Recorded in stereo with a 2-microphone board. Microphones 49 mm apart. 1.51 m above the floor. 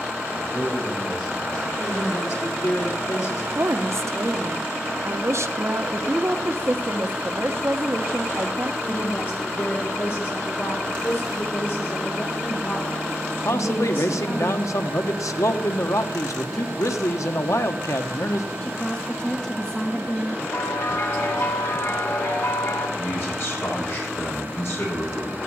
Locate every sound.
0.3 s a man speaking: 15° left (ahead or behind), 7.5 m
1.8 s a woman speaking: 85° left, 3.5 m
3.5 s a woman speaking: 65° right (ahead or behind), 1.0 m
5.6 s a woman speaking: 55° right (ahead or behind), 1.1 m
8.8 s a woman speaking: 45° left (ahead or behind), 7 m
13.4 s a man speaking: 75° left (ahead or behind), 1.1 m
18.6 s a woman speaking: 15° left (ahead or behind), 0.9 m
20.4 s a bell: 60° left (ahead or behind), 1.4 m
23.0 s a man speaking: 50° left (ahead or behind), 8 m